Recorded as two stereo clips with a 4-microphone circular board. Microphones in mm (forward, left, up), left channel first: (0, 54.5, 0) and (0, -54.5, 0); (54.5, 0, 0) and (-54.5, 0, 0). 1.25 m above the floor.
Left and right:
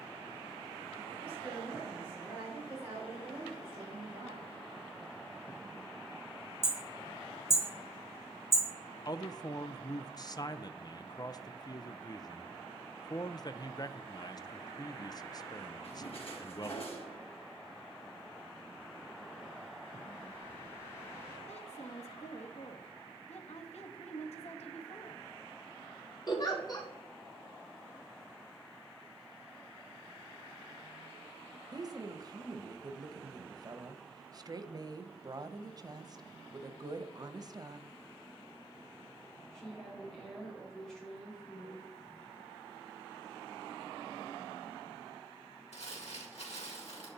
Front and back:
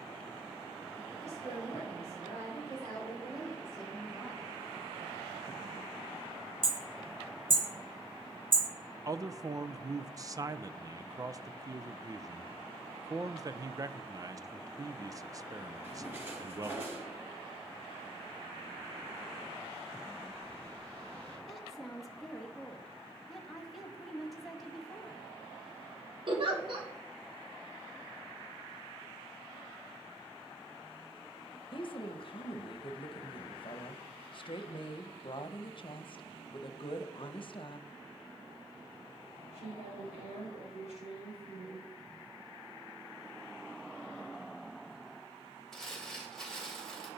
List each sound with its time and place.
1.2 s a woman speaking: 165° right, 4 m; by 4.5 s 160° right, 5.5 m
6.6 s hammering: 155° left, 2.5 m
9.1 s a man speaking: 130° left, 0.5 m
15.8 s a splash: 115° left, 4 m
20.1 s a bird: 155° left, 6 m
21.5 s a woman speaking: 90° left, 1.5 m
26.3 s a giggle: 140° left, 2 m
31.7 s a woman speaking: 40° right, 0.9 m
39.5 s a woman speaking: 175° left, 4.5 m
45.7 s crumpling: 85° left, 3 m